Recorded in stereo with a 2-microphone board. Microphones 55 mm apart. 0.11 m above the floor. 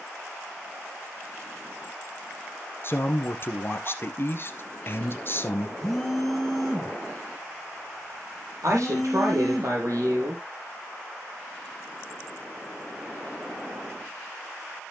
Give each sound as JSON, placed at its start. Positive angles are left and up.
{"t": 2.8, "sound": "a man speaking", "side_deg": 45, "distance_m": 1.5}
{"t": 5.8, "sound": "a phone buzzing", "side_deg": 0, "distance_m": 4.0}
{"t": 8.6, "sound": "a woman speaking", "side_deg": -70, "distance_m": 3.5}